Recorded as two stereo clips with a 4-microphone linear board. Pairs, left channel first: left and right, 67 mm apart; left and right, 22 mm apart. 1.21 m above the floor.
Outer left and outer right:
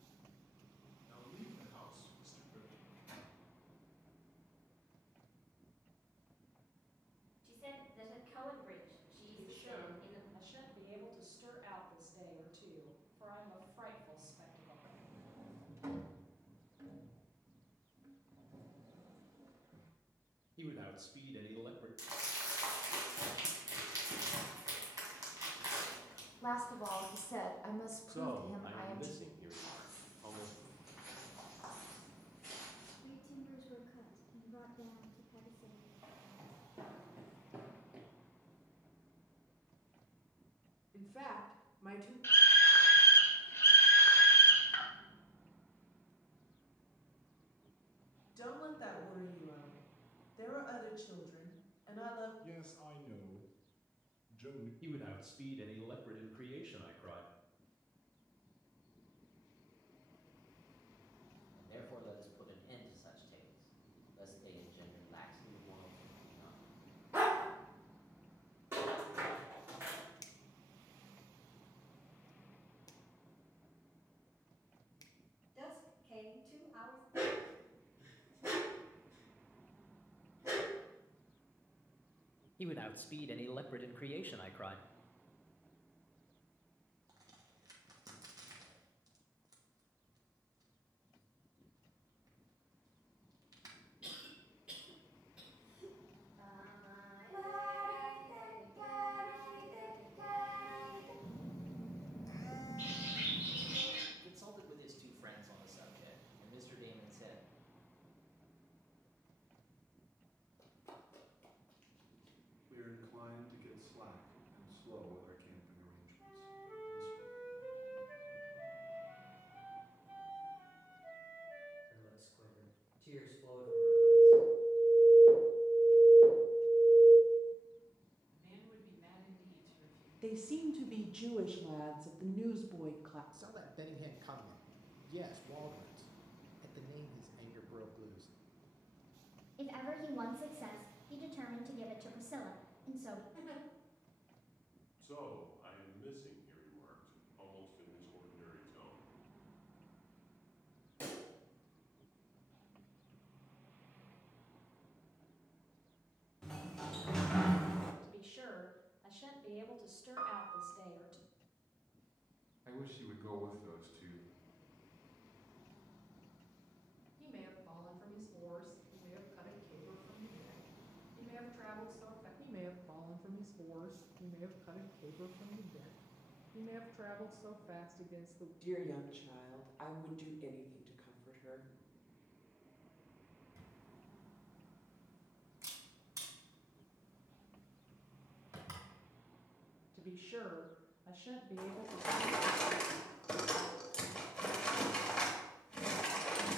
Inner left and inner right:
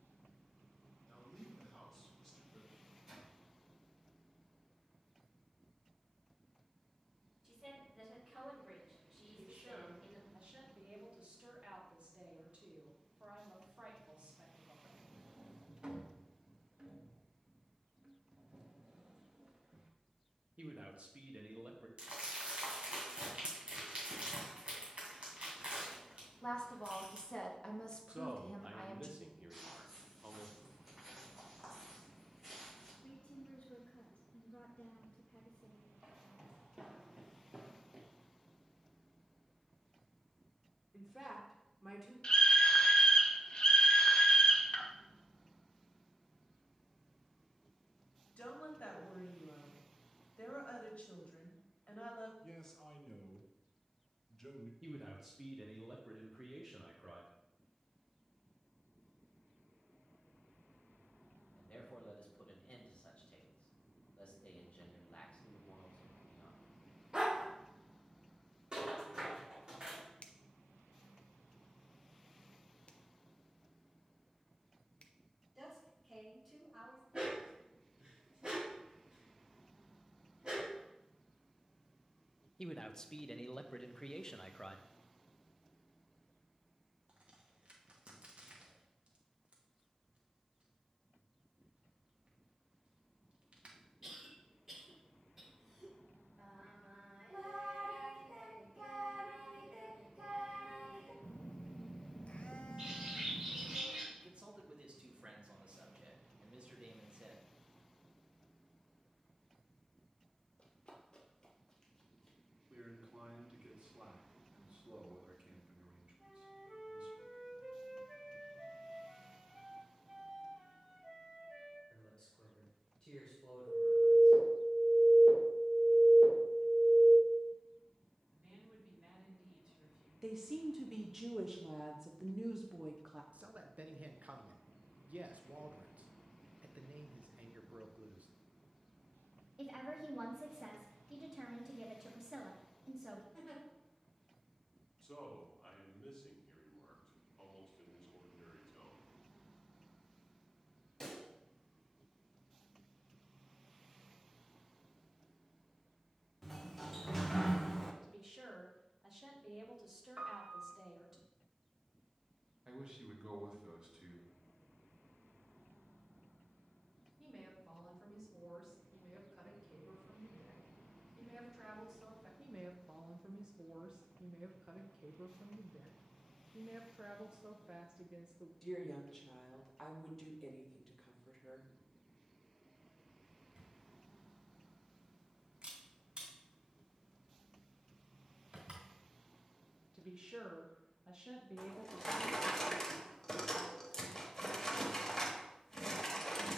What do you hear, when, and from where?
1.1 s a man speaking: centre (ahead or behind), 3 m
2.7 s a microwave: 20° right (ahead or behind), 3 m
7.4 s a woman speaking: 20° right (ahead or behind), 3 m
9.3 s a woman speaking: 65° right (ahead or behind), 1.6 m
14.8 s a sliding door: 40° right (ahead or behind), 0.8 m
20.6 s a man speaking: 65° right (ahead or behind), 1.1 m
22.0 s crumpling: 50° right (ahead or behind), 2.5 m
26.4 s a woman speaking: 40° left (ahead or behind), 1.2 m
28.1 s a man speaking: 55° right (ahead or behind), 0.9 m
29.5 s footsteps: 5° right (ahead or behind), 2.5 m
33.0 s a woman speaking: 55° left (ahead or behind), 1.0 m
36.0 s footsteps: 45° right (ahead or behind), 2.5 m; by 38.1 s 15° right (ahead or behind), 1.2 m
40.9 s a woman speaking: 5° right (ahead or behind), 1.0 m
42.2 s a scream: 35° left (ahead or behind), 1.0 m
48.4 s a woman speaking: 70° left (ahead or behind), 1.5 m
52.4 s a man speaking: 15° left (ahead or behind), 1.1 m
54.8 s a man speaking: 10° right (ahead or behind), 0.8 m
61.5 s a man speaking: 70° left (ahead or behind), 1.4 m
67.1 s a dog barking: 35° right (ahead or behind), 1.4 m
68.7 s a rattle: 30° right (ahead or behind), 3 m
70.2 s a finger snap: 60° left (ahead or behind), 0.6 m
75.5 s a woman speaking: 5° left (ahead or behind), 3 m
77.1 s a dog barking: 35° right (ahead or behind), 2.5 m
82.6 s a man speaking: 25° left (ahead or behind), 0.5 m
87.1 s a crack: 60° right (ahead or behind), 1.1 m
94.0 s a cough: 15° right (ahead or behind), 3 m
96.4 s singing: 45° right (ahead or behind), 2 m
101.2 s a phone buzzing: 55° left (ahead or behind), 0.6 m
102.8 s a bird: 25° right (ahead or behind), 3 m
104.2 s a man speaking: 55° right (ahead or behind), 1.1 m
110.6 s running footsteps: 45° left (ahead or behind), 1.6 m; by 112.4 s 5° left (ahead or behind), 2 m
112.7 s a man speaking: 60° right (ahead or behind), 1.5 m
116.2 s a flute: 25° right (ahead or behind), 1.4 m
121.9 s a man speaking: 35° left (ahead or behind), 1.8 m
123.7 s an alarm: 5° left (ahead or behind), 3 m
128.3 s a woman speaking: 40° right (ahead or behind), 3 m
130.2 s a woman speaking: 10° right (ahead or behind), 0.5 m
133.3 s a man speaking: 80° right, 0.6 m
139.6 s a woman speaking: 30° right (ahead or behind), 0.9 m
143.3 s a giggle: 15° left (ahead or behind), 2.5 m
145.0 s a man speaking: 25° left (ahead or behind), 1.7 m
151.0 s a pop: 25° left (ahead or behind), 2.5 m
156.4 s a sliding door: 5° left (ahead or behind), 0.9 m
158.0 s a woman speaking: 10° right (ahead or behind), 1.6 m
160.2 s a piano: 65° right (ahead or behind), 1.4 m
162.7 s a man speaking: 35° right (ahead or behind), 1.5 m
167.2 s a woman speaking: 15° right (ahead or behind), 2.5 m
172.4 s a woman speaking: 45° right (ahead or behind), 0.5 m
178.6 s a woman speaking: 15° left (ahead or behind), 1.5 m
183.6 s a camera shutter: 50° right (ahead or behind), 1.9 m
189.9 s a woman speaking: 35° right (ahead or behind), 0.7 m
191.6 s a drawer: 15° left (ahead or behind), 1.1 m